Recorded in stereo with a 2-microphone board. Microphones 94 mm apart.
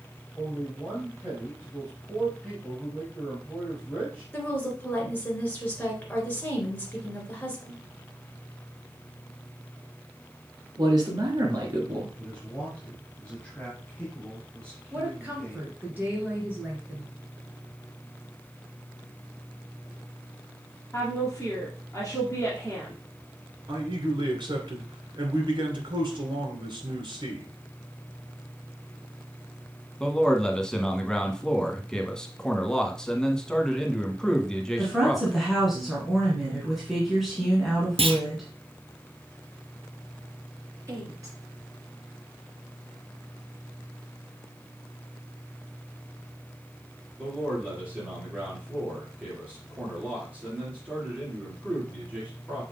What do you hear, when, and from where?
0.4 s a man speaking: 5° left (ahead or behind), 3 m
4.3 s a woman speaking: 15° left (ahead or behind), 2.5 m
10.8 s a man speaking: 40° right (ahead or behind), 2.5 m
12.2 s a man speaking: 10° left (ahead or behind), 3 m
14.9 s a woman speaking: 15° right (ahead or behind), 2.5 m
20.9 s a woman speaking: 15° left (ahead or behind), 2 m
23.7 s a man speaking: 50° right (ahead or behind), 2 m
30.0 s a man speaking: 5° left (ahead or behind), 1.1 m
34.8 s a woman speaking: centre (ahead or behind), 1.9 m
38.0 s a clunk: 80° right, 0.9 m
40.9 s a woman speaking: 35° right (ahead or behind), 3 m
47.2 s a man speaking: 15° right (ahead or behind), 4 m